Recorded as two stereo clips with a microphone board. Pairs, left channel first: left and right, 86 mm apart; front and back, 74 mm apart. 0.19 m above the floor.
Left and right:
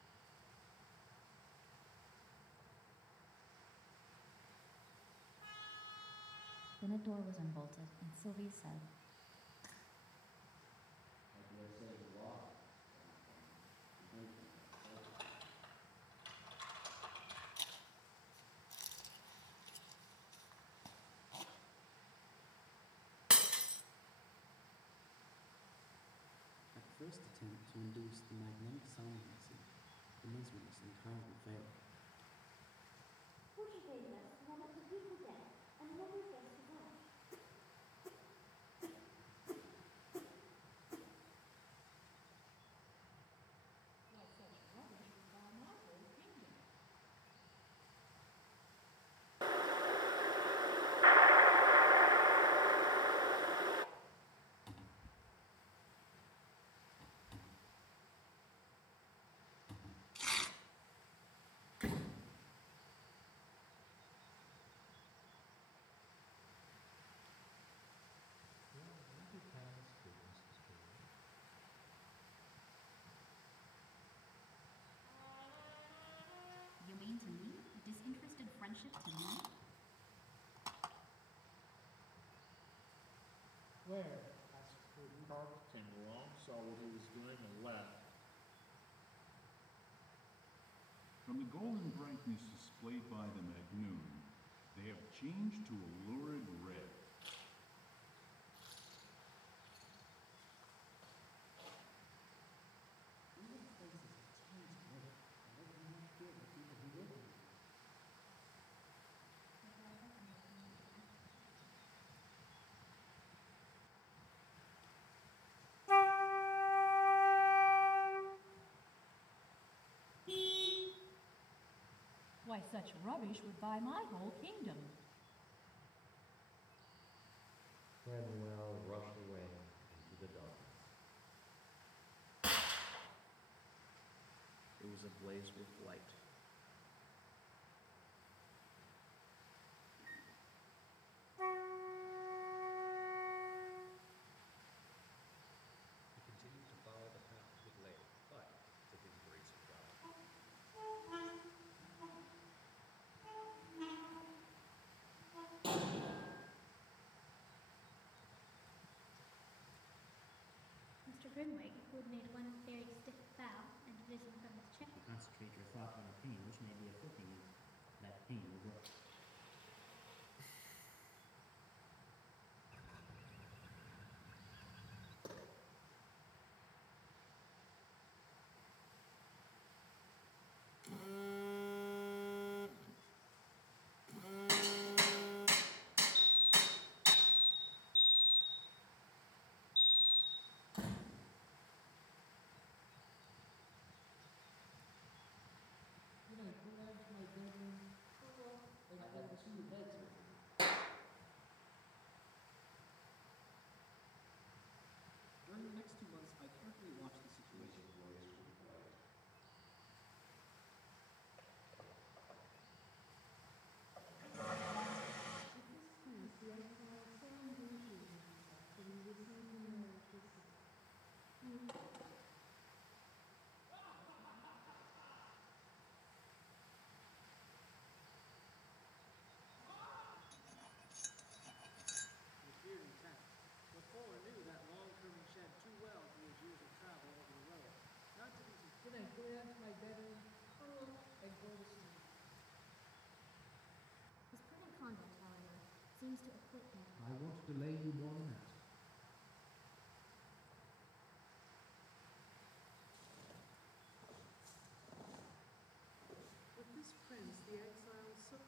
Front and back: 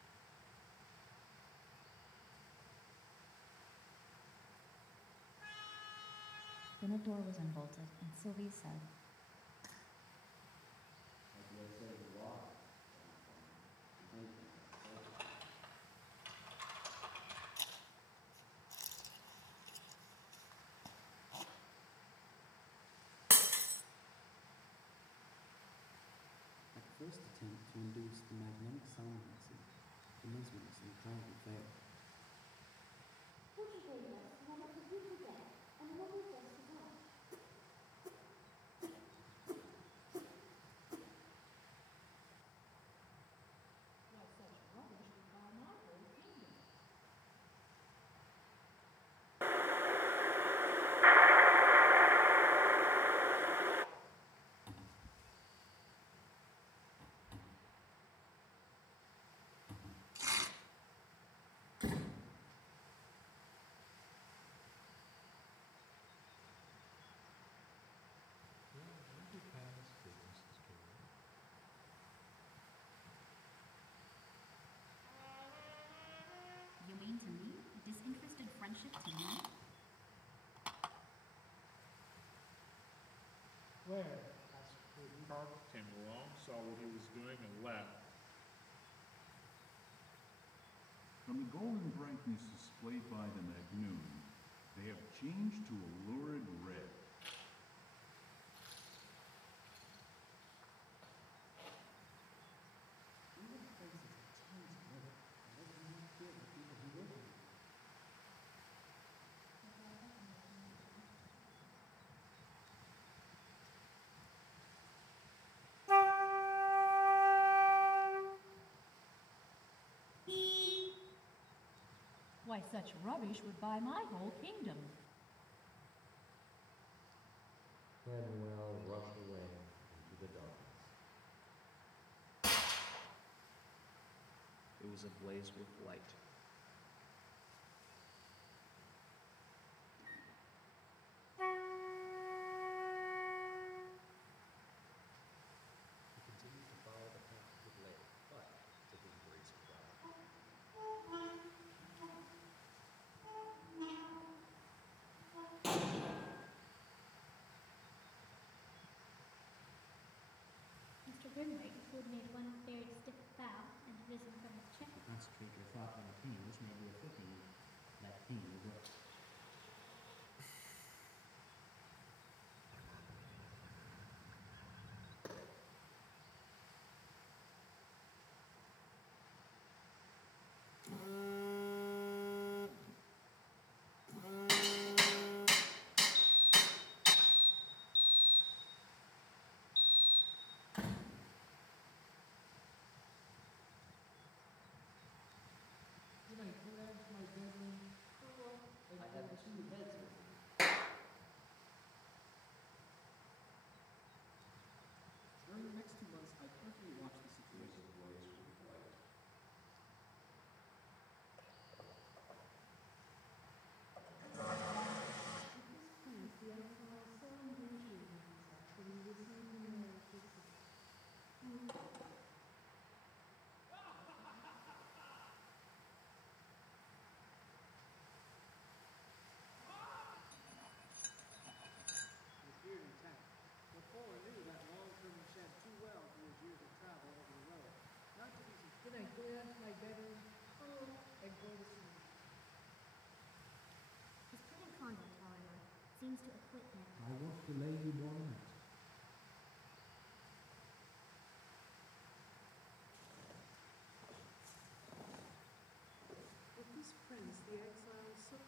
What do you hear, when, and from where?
5.4 s a trumpet: 90° right, 6.5 m
6.8 s a woman speaking: 45° right, 1.0 m
9.6 s frying: 135° right, 4.5 m
11.3 s a man speaking: 50° right, 8.5 m
14.7 s typing on a keyboard: 120° right, 4 m
17.6 s a zipper: 35° left, 2.0 m
23.3 s breaking glass: 160° right, 0.7 m
26.8 s a man speaking: 5° left, 2.5 m
33.6 s a woman speaking: 150° right, 5 m
37.3 s a whoosh: 145° right, 4 m
44.1 s a woman speaking: 15° right, 5.5 m
49.4 s an explosion: 120° right, 0.6 m
54.7 s a cupboard door: 175° left, 0.9 m
60.1 s tearing paper: 175° left, 0.9 m
61.8 s a door slam: 165° right, 9.5 m
68.7 s a man speaking: 75° left, 1.4 m
75.0 s a trumpet: 120° right, 2.5 m
76.8 s a woman speaking: 145° left, 1.8 m
78.9 s a squeak: 115° right, 0.8 m
83.8 s a man speaking: 35° right, 4 m
85.3 s a man speaking: 100° right, 2 m
91.3 s a man speaking: 5° right, 1.3 m
97.2 s a zipper: 70° right, 7.5 m
103.4 s a man speaking: 135° right, 4 m
109.6 s a woman speaking: 15° left, 8.5 m
115.9 s a flute: 145° left, 0.5 m
120.3 s a car horn: 160° right, 7 m
122.5 s a woman speaking: 45° right, 1.3 m
128.1 s a man speaking: 165° right, 2.5 m
132.4 s a gunshot: 15° right, 1.9 m
134.8 s a man speaking: 25° right, 1.9 m
140.0 s a microwave: 160° right, 1.6 m
141.4 s a flute: 70° right, 0.5 m
146.2 s a man speaking: 165° right, 2 m
150.0 s a squeak: 160° right, 9 m
155.6 s an explosion: 90° right, 1.8 m
161.1 s a woman speaking: 10° right, 3.5 m
164.9 s a man speaking: 30° left, 3 m
168.8 s a blender: 15° right, 4 m
170.4 s breathing: 30° left, 1.7 m
172.7 s a bird: straight behind, 1.6 m
175.2 s a clap: 75° right, 9 m
180.8 s a phone buzzing: straight ahead, 0.6 m
184.5 s hammering: 80° right, 1.4 m
186.2 s a fire alarm: 125° right, 4 m
190.7 s a door slam: 75° right, 7.5 m
196.3 s a woman speaking: 80° right, 5.5 m
199.0 s a man speaking: 85° right, 7 m
200.6 s a clap: 90° right, 2.5 m
205.5 s a man speaking: 10° right, 2 m
207.5 s a man speaking: 45° right, 7 m
211.4 s a toilet flushing: 15° left, 5 m
215.5 s a woman speaking: 35° right, 4 m
221.7 s a crack: 15° right, 5.5 m
223.7 s laughter: 55° right, 6 m
230.3 s cutlery clinking: 175° right, 0.6 m
232.4 s a man speaking: 10° left, 2.5 m
238.8 s a woman speaking: 25° left, 2 m
244.3 s a woman speaking: 120° right, 2 m
247.0 s a man speaking: 175° left, 2.5 m
252.9 s footsteps: 110° right, 4.5 m; by 257.6 s 120° right, 7.5 m
256.6 s a woman speaking: 15° left, 2 m